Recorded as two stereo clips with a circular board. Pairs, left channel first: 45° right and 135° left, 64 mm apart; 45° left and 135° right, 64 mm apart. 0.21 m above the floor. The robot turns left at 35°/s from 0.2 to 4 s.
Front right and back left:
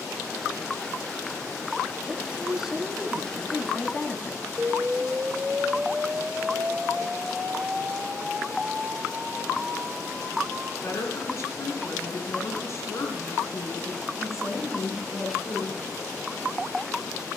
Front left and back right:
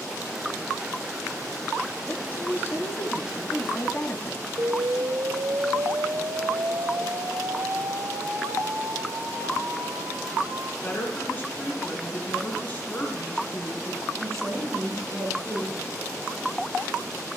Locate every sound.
2.1 s a woman speaking: 85° left, 1.3 m; by 4.4 s 15° left, 1.3 m
4.6 s an explosion: 155° right, 0.7 m
10.8 s a woman speaking: 15° right, 2.5 m
14.2 s a woman speaking: 90° right, 5.5 m